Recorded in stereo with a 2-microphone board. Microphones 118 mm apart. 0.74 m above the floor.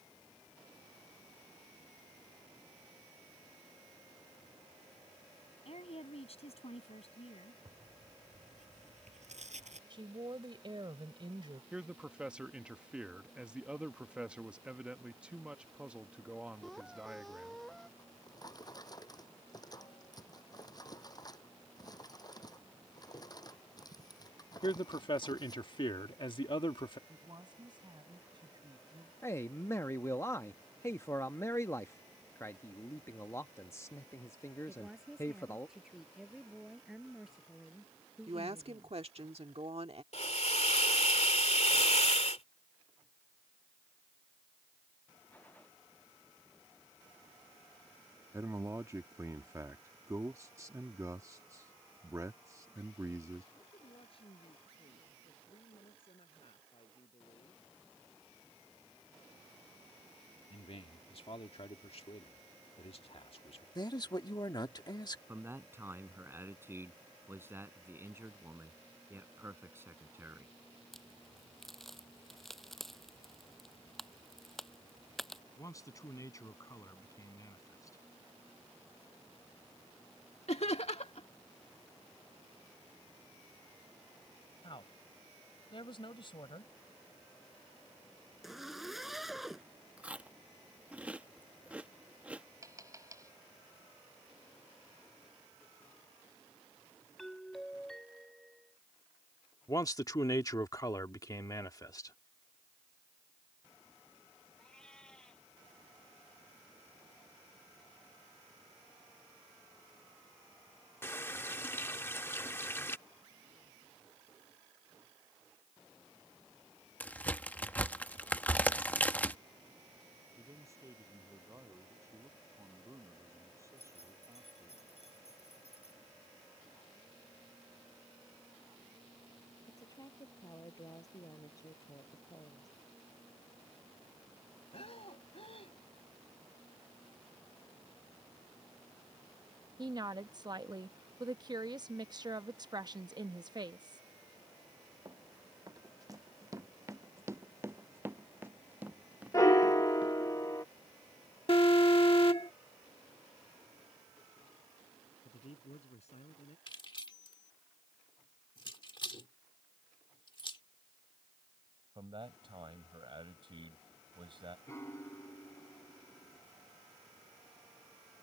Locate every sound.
5.7 s a woman speaking: 60° left (ahead or behind)
7.7 s tearing paper: 75° right (ahead or behind)
9.9 s a woman speaking: 45° right (ahead or behind)
11.7 s a man speaking: 10° right (ahead or behind)
16.6 s a squeak: centre (ahead or behind)
18.0 s a drawer: 35° left (ahead or behind)
24.6 s a man speaking: 45° left (ahead or behind)
27.1 s a woman speaking: 40° right (ahead or behind)
29.2 s a man speaking: 25° left (ahead or behind)
34.7 s a woman speaking: 5° right (ahead or behind)
38.3 s a woman speaking: 60° right (ahead or behind)
40.1 s a hiss: 65° left (ahead or behind)
45.3 s a gunshot: 15° left (ahead or behind)
48.3 s a man speaking: 25° right (ahead or behind)
53.5 s a woman speaking: 50° left (ahead or behind)
60.5 s a man speaking: 55° left (ahead or behind)
63.8 s a man speaking: 35° left (ahead or behind)
65.3 s a man speaking: 20° right (ahead or behind)
70.9 s a crack: centre (ahead or behind)
75.6 s a man speaking: 30° left (ahead or behind)
80.5 s laughter: 65° left (ahead or behind)
84.6 s a woman speaking: 45° left (ahead or behind)
88.4 s a zipper: centre (ahead or behind)
90.0 s chewing: 10° right (ahead or behind)
92.6 s tapping: 25° right (ahead or behind)
97.2 s a doorbell: 5° left (ahead or behind)
99.7 s a man speaking: 30° left (ahead or behind)
104.6 s a cat meowing: 5° left (ahead or behind)
111.0 s a running tap: 20° left (ahead or behind)
117.0 s a crack: 15° left (ahead or behind)
120.4 s a man speaking: 25° right (ahead or behind)
123.8 s keys jangling: 60° left (ahead or behind)
129.7 s a woman speaking: 30° left (ahead or behind)
134.7 s breathing: 60° left (ahead or behind)
139.8 s a woman speaking: 35° right (ahead or behind)
145.1 s running footsteps: 35° right (ahead or behind); by 150.1 s 10° right (ahead or behind)
149.3 s a piano: 30° left (ahead or behind)
151.5 s an alarm: 50° left (ahead or behind)
155.2 s a man speaking: 65° left (ahead or behind)
156.7 s keys jangling: 45° left (ahead or behind)
161.9 s a man speaking: 45° right (ahead or behind)
164.7 s a piano: 25° left (ahead or behind)